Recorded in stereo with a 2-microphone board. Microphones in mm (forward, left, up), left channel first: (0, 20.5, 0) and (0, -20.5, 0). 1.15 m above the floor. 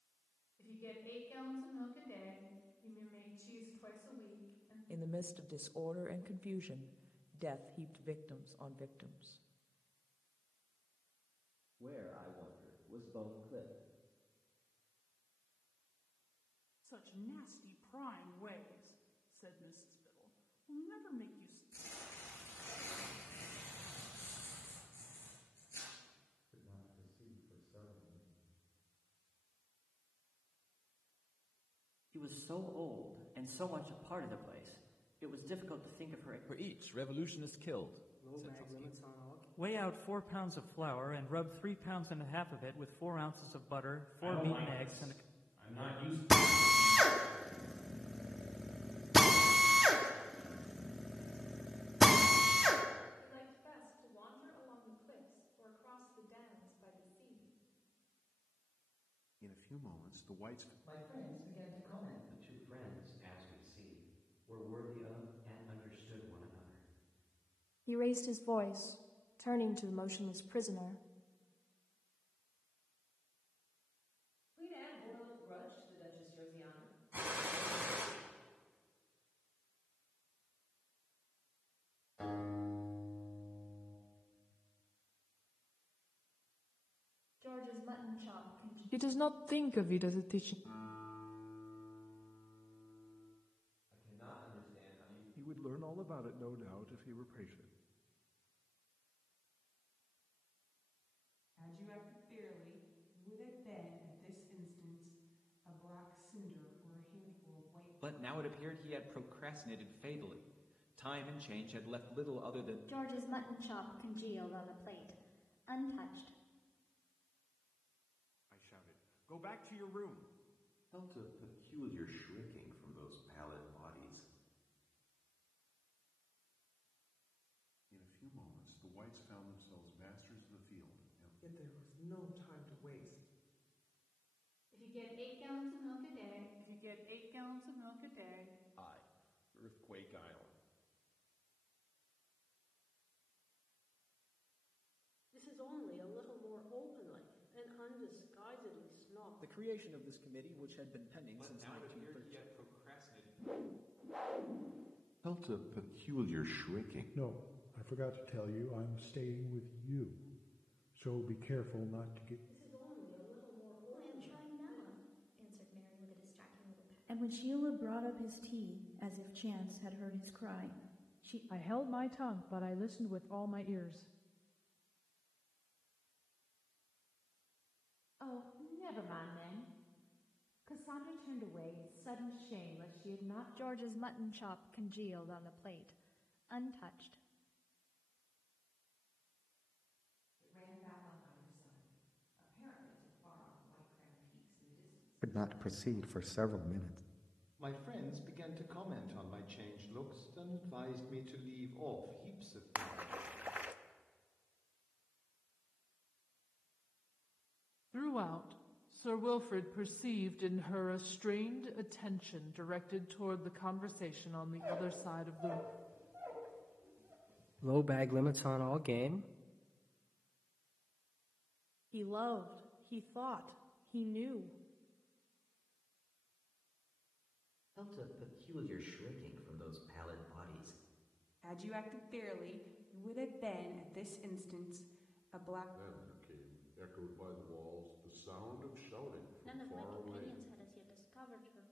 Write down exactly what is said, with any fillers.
If you get eight gallons of milk a day, you may make cheese twice a week. And in the midst of disorder and confusion, death heaped victims on victims. Where, I wonder, was Bone Cliff? Such nasty prying ways, said Missus Biddle, will never make you... St- but not to see for settlement. He was so old and so much a part of the place. It was difficult to think of her... For each revolutionist killed. Weigh out four pounds of flour and rub three pounds and a half of it with four ounces of butter, four beaten like eggs, this. and a... I'm not used to... He liked best to wander along the cliffs or across the downs by the sea. In a few moments, the whites... My friends began to comment. The two friends, as we see, were worthy of and understood one another. He raised his voice, turning to the motionless prisoner. Queen Anne bore no grudge to the Duchess Georgiana. George's mutton chop. He does not think of it as a teaching. He would learn all about it, no doubt, if he were patient. Had you acted fairly, you would have been, at this instance, a black cinder or a handful of white... But now it appeared he had procrastinated fatally. Time and change had left little other than... George's mutton chop congealed on the plate, untouced. I shouted, "Go back to your room!" Felt a peculiar shrinking from those pallid bodies. In a few moments, the whites found themselves masters of the field. Yet there was no time to waste. If you get eight gallons of milk a day, if you get eight gallons of milk a day... Aye, Earthquake Island. This is only a little more openly and undisguisedly snob. The creation of this committee, which had been pending but since nineteen thirty. Yet procrastinated. Felt a peculiar shrinking. No. I forgot to tell you, I'm staying with you. So be careful not to get... This is only a little more... I am trying now, answered Mary with a distracting little pat. And when Sheila brought up his tea, as if chance had heard his cry, she... I held my tongue, but I listened with all my ears. Oh, never mind then. Cassandra turned away in sudden shame lest she had not... George's mutton chop congealed on the plate, untouched. Ran back on either side, apparently to far off white crowned peaks in the distance. Could not proceed for several minutes. My friends began to comment on my changed looks and advised me to leave off heaps of things. Throughout, Sir Wilfrid perceived in her a strained attention directed toward the conversation on the other side of the room. Low bag limits on all game. He loved, he thought, he knew. Felt a peculiar shrinking from those pallid bodies. Had you acted fairly, you would have been, at this instance, a black... Then there came, echoed by the walls, the sound of shouting from far away. None of my companions had as yet discovered her.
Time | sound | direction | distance
0.6 | a woman speaking | 80° left | 6 m
4.9 | a woman speaking | 40° right (ahead or behind) | 0.9 m
11.8 | a man speaking | 70° right (ahead or behind) | 2 m
16.9 | a woman speaking | 70° left (ahead or behind) | 1.9 m
21.7 | tearing paper | 85° left | 6.5 m
26.5 | a man speaking | 15° left (ahead or behind) | 5 m
32.1 | a man speaking | 60° right (ahead or behind) | 2 m
36.5 | a man speaking | 55° left (ahead or behind) | 0.9 m
38.2 | a man speaking | 75° left (ahead or behind) | 2.5 m
39.6 | a man speaking | 60° left (ahead or behind) | 0.9 m
44.2 | a man speaking | 50° left (ahead or behind) | 8 m
46.3 | a drill | 5° right (ahead or behind) | 2.5 m
53.2 | a woman speaking | 60° left (ahead or behind) | 5.5 m
59.4 | a man speaking | 65° left (ahead or behind) | 1.3 m
60.8 | a man speaking | 60° left (ahead or behind) | 6.5 m
62.3 | a man speaking | 40° right (ahead or behind) | 6 m
67.9 | a woman speaking | 85° left | 1.1 m
74.6 | a woman speaking | 55° left (ahead or behind) | 8.5 m
77.1 | a gunshot | 50° right (ahead or behind) | 6 m
82.2 | a guitar | 20° left (ahead or behind) | 7 m
87.4 | a woman speaking | 85° right | 5 m
88.9 | a woman speaking | 50° left (ahead or behind) | 0.6 m
90.7 | a guitar | 80° left | 8 m
93.9 | a man speaking | 35° left (ahead or behind) | 6.5 m
95.4 | a man speaking | 35° right (ahead or behind) | 1.1 m
101.6 | a woman speaking | centre (ahead or behind) | 9.5 m
108.0 | a man speaking | 30° right (ahead or behind) | 1.4 m
112.9 | a woman speaking | 75° left (ahead or behind) | 2.5 m
118.5 | a man speaking | 60° left (ahead or behind) | 1.5 m
120.9 | a man speaking | 55° left (ahead or behind) | 3 m
127.9 | a man speaking | 65° left (ahead or behind) | 3 m
131.4 | a woman speaking | 65° left (ahead or behind) | 3 m
134.7 | a woman speaking | 10° left (ahead or behind) | 4 m
136.6 | a woman speaking | 80° right | 2.5 m
138.8 | a man speaking | 35° left (ahead or behind) | 1.9 m
145.3 | a woman speaking | 30° left (ahead or behind) | 3 m
149.4 | a man speaking | 55° right (ahead or behind) | 1.5 m
151.4 | a man speaking | 15° right (ahead or behind) | 4 m
153.4 | a whoosh | 20° right (ahead or behind) | 0.9 m
155.2 | a man speaking | 45° right (ahead or behind) | 1.3 m
157.2 | a man speaking | 60° left (ahead or behind) | 1.0 m
162.5 | a woman speaking | 70° left (ahead or behind) | 4.5 m
163.9 | a woman speaking | centre (ahead or behind) | 5.5 m
167.1 | a woman speaking | 60° right (ahead or behind) | 1.9 m
171.5 | a woman speaking | 20° left (ahead or behind) | 0.6 m
178.2 | a woman speaking | 55° left (ahead or behind) | 1.8 m
183.6 | a woman speaking | 45° left (ahead or behind) | 0.8 m
190.4 | a woman speaking | 75° left (ahead or behind) | 9.5 m
195.2 | a man speaking | centre (ahead or behind) | 0.9 m
197.6 | a man speaking | 30° right (ahead or behind) | 3 m
202.8 | a splash | 40° right (ahead or behind) | 1.0 m
207.9 | a woman speaking | 35° left (ahead or behind) | 0.9 m
214.6 | a squeak | 60° right (ahead or behind) | 4 m
217.6 | a man speaking | 40° right (ahead or behind) | 0.6 m
221.9 | a woman speaking | 55° right (ahead or behind) | 1.0 m
227.8 | a man speaking | 30° right (ahead or behind) | 3.5 m
231.4 | a woman speaking | 5° right (ahead or behind) | 2.5 m
235.8 | a man speaking | 50° right (ahead or behind) | 3 m
239.4 | a woman speaking | 25° left (ahead or behind) | 3 m